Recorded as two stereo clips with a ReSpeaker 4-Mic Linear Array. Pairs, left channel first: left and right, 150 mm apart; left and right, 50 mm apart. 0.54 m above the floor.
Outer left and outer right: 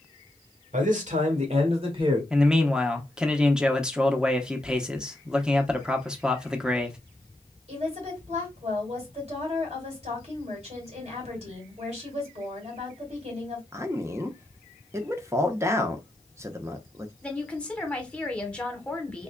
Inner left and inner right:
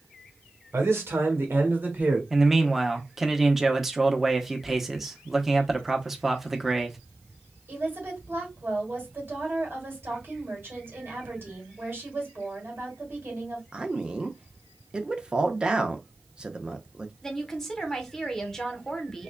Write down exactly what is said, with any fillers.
By this time, the end of the period. In the meanwhile, Kennedy and Joe had strolled away a few paces, looking up at a proper spot for the grave. Elizabeth Blackwell was the daughter of a stocking merchant in Aberdeen, where she was born about the beginning of... I mean, it would fall down, said the mother. Then you consider my theory of John Hornby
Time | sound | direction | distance
0.7 | a man speaking | 65° right (ahead or behind) | 1.4 m
2.3 | a man speaking | 5° right (ahead or behind) | 0.7 m
7.7 | a woman speaking | 45° right (ahead or behind) | 2.5 m
13.7 | a man speaking | 20° right (ahead or behind) | 0.6 m
17.2 | a woman speaking | 10° left (ahead or behind) | 1.1 m